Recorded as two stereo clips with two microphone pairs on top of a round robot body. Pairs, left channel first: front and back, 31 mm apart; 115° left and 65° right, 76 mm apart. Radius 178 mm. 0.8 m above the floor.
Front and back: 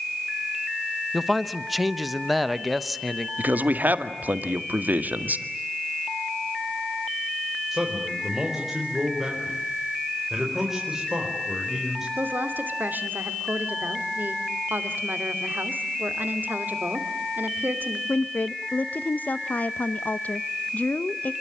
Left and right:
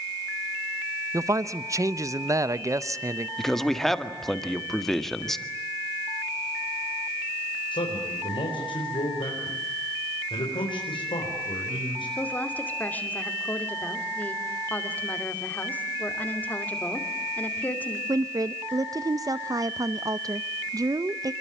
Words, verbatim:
You'll find some changes in that, I guess, handing... Because we haven't plenty of provisions. Suddenly, the multitude rolled backward and approached the spot where Ian's... Those last expressions I have quoted about the august mother of the house were unintelligible and appeared to me... Winfrid lifted himself high upon the altar, drew a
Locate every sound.
1.1 s a man speaking: 95° right, 1.2 m
3.4 s a man speaking: 160° right, 1.8 m
7.7 s a man speaking: 105° left, 5 m
12.2 s a woman speaking: 175° right, 3 m
18.1 s a woman speaking: 30° right, 0.9 m